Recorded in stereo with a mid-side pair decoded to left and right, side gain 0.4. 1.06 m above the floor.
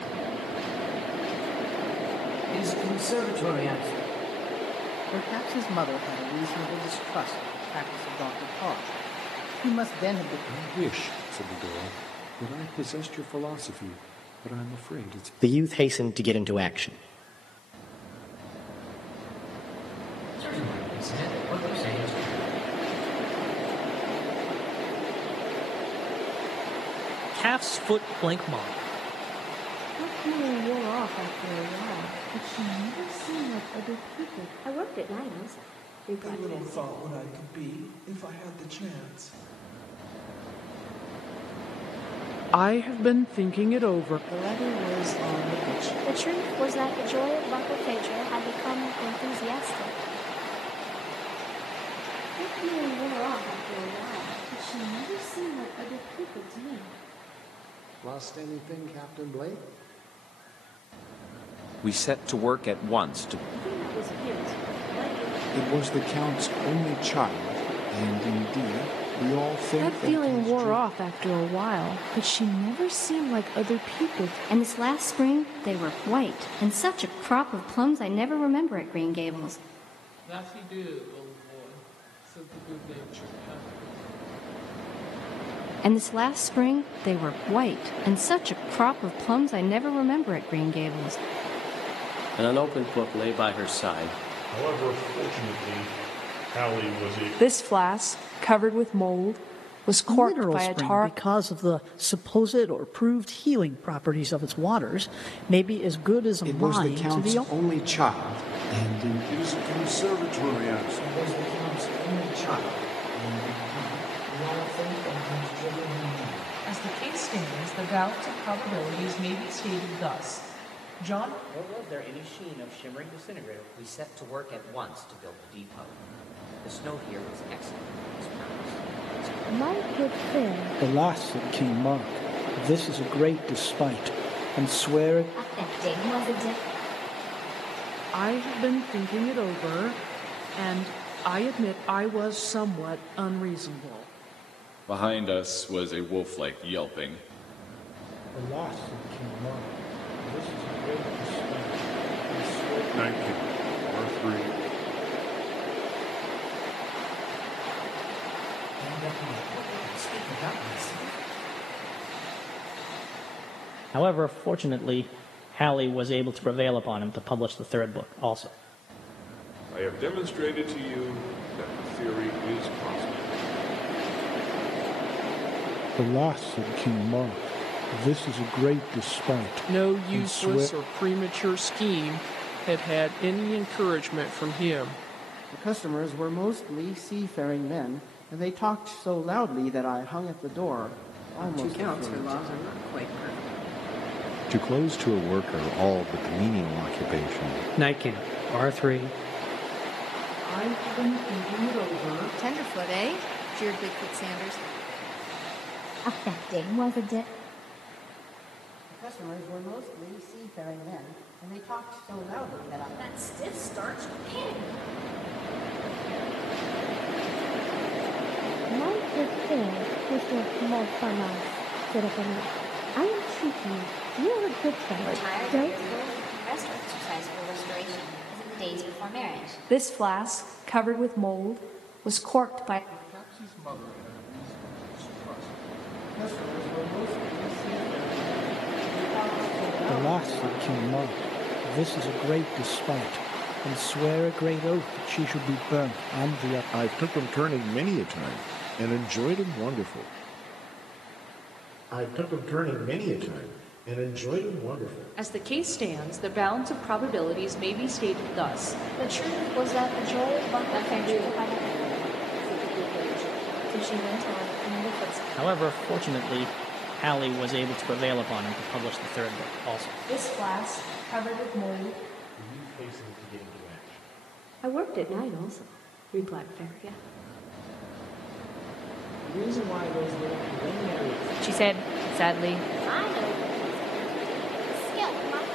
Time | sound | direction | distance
2.5 | a man speaking | 30° left | 7 m
5.1 | a man speaking | 65° left | 1.8 m
10.5 | a man speaking | 15° left | 2 m
15.4 | a man speaking | 20° left | 0.8 m
20.4 | a man speaking | 70° left | 9 m
27.4 | a man speaking | 40° right | 0.6 m
30.0 | a woman speaking | 65° right | 1.7 m
34.6 | a woman speaking | 10° right | 3 m
36.2 | a woman speaking | 50° right | 5 m
42.5 | a woman speaking | 45° left | 0.5 m
44.3 | a woman speaking | 30° right | 2.0 m
46.0 | a woman speaking | 5° right | 2.0 m
52.4 | a woman speaking | 55° right | 2.5 m
58.0 | a man speaking | 55° right | 3 m
61.8 | a man speaking | 50° left | 0.6 m
63.5 | a woman speaking | 30° right | 4 m
65.5 | a man speaking | 15° left | 1.4 m
69.8 | a woman speaking | 50° right | 0.7 m
74.5 | a woman speaking | 25° left | 1.9 m
80.3 | a woman speaking | 35° left | 5.5 m
85.8 | a woman speaking | 60° left | 0.5 m
92.4 | a man speaking | 55° left | 1.6 m
94.5 | a man speaking | 50° right | 4 m
97.4 | a woman speaking | straight ahead | 0.9 m
100.1 | a man speaking | 10° left | 0.7 m
106.5 | a man speaking | 5° right | 3 m
109.3 | a man speaking | 20° left | 3 m
111.0 | a man speaking | 40° right | 5 m
116.7 | a woman speaking | straight ahead | 7.5 m
121.5 | a man speaking | 15° left | 4 m
123.8 | a man speaking | 5° left | 5.5 m
129.5 | a woman speaking | 55° right | 1.1 m
130.8 | a man speaking | 25° left | 1.4 m
135.4 | a woman speaking | 10° left | 5 m
138.1 | a woman speaking | 60° right | 1.3 m
144.9 | a man speaking | 45° left | 1.9 m
148.3 | a man speaking | 45° left | 5 m
152.9 | a man speaking | 45° right | 2.5 m
158.8 | a man speaking | 60° left | 5.5 m
163.9 | a man speaking | 25° left | 0.6 m
169.7 | a man speaking | 10° left | 4.5 m
176.0 | a man speaking | 25° left | 0.7 m
179.7 | a woman speaking | 30° right | 0.5 m
185.5 | a man speaking | 10° left | 1.5 m
191.4 | a man speaking | 55° left | 3.5 m
194.5 | a man speaking | 10° left | 0.6 m
197.8 | a man speaking | 35° left | 0.8 m
200.4 | a woman speaking | 20° right | 5 m
202.4 | a woman speaking | 25° right | 1.4 m
206.1 | a woman speaking | 15° left | 1.3 m
208.9 | a man speaking | 10° left | 7 m
213.0 | a woman speaking | 45° right | 5 m
218.7 | a woman speaking | 20° right | 1.1 m
225.0 | a woman speaking | straight ahead | 8.5 m
229.7 | a woman speaking | 40° right | 1.6 m
232.9 | a man speaking | 5° right | 8 m
236.1 | a man speaking | 65° left | 8 m
239.9 | a man speaking | 20° left | 0.7 m
246.7 | a man speaking | 35° right | 0.6 m
251.9 | a man speaking | 30° right | 5 m
255.2 | a woman speaking | 25° right | 3 m
259.0 | a woman speaking | straight ahead | 8 m
260.7 | a woman speaking | 55° right | 4 m
263.7 | a woman speaking | 10° right | 4.5 m
265.4 | a man speaking | 25° right | 0.8 m
270.1 | a woman speaking | 10° left | 5.5 m
272.4 | a man speaking | 45° left | 4.5 m
274.6 | a woman speaking | 50° right | 2.5 m
279.2 | a woman speaking | 5° left | 4.5 m
281.4 | a woman speaking | 10° right | 1.0 m
282.9 | a woman speaking | 45° right | 3.5 m